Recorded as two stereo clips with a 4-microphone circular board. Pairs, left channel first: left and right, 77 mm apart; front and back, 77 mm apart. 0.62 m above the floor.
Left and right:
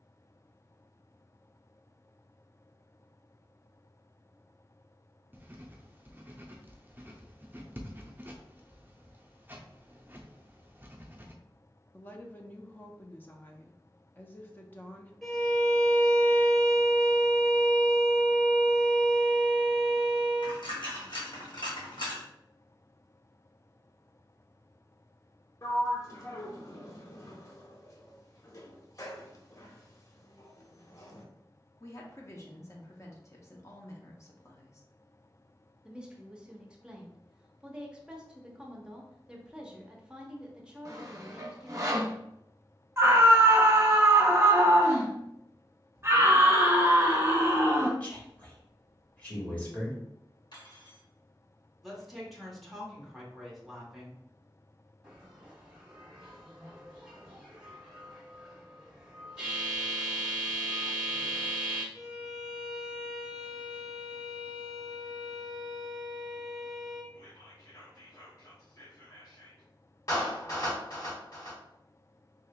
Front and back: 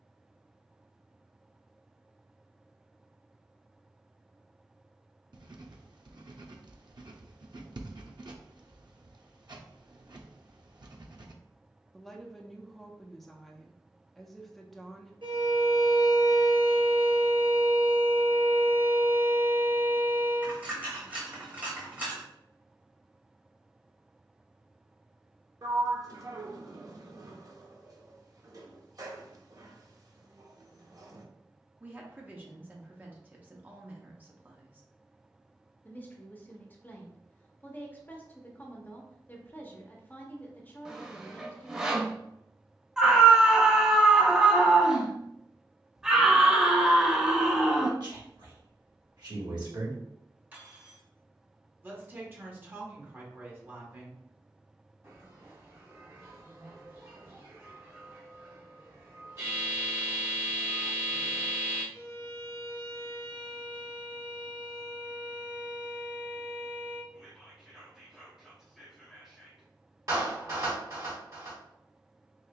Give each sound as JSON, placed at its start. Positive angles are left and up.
{"t": 5.3, "sound": "writing", "azimuth_deg": -155, "distance_m": 0.6}
{"t": 11.9, "sound": "a woman speaking", "azimuth_deg": 85, "distance_m": 0.5}
{"t": 15.2, "sound": "a violin", "azimuth_deg": 175, "distance_m": 1.9}
{"t": 20.4, "sound": "a dropped coin", "azimuth_deg": 110, "distance_m": 1.9}
{"t": 25.6, "sound": "a sliding door", "azimuth_deg": 140, "distance_m": 0.7}
{"t": 31.8, "sound": "a woman speaking", "azimuth_deg": 120, "distance_m": 0.8}
{"t": 35.9, "sound": "a woman speaking", "azimuth_deg": -25, "distance_m": 0.7}
{"t": 40.9, "sound": "sawing", "azimuth_deg": -105, "distance_m": 0.7}
{"t": 43.0, "sound": "a scream", "azimuth_deg": -105, "distance_m": 1.0}
{"t": 48.0, "sound": "a man speaking", "azimuth_deg": 160, "distance_m": 2.0}
{"t": 50.5, "sound": "cutlery clinking", "azimuth_deg": 110, "distance_m": 1.8}
{"t": 51.8, "sound": "a woman speaking", "azimuth_deg": -175, "distance_m": 1.1}
{"t": 55.0, "sound": "a bell", "azimuth_deg": -165, "distance_m": 1.4}
{"t": 61.9, "sound": "a violin", "azimuth_deg": -15, "distance_m": 1.1}
{"t": 67.1, "sound": "whispering", "azimuth_deg": 100, "distance_m": 0.9}
{"t": 70.1, "sound": "a clap", "azimuth_deg": 135, "distance_m": 2.0}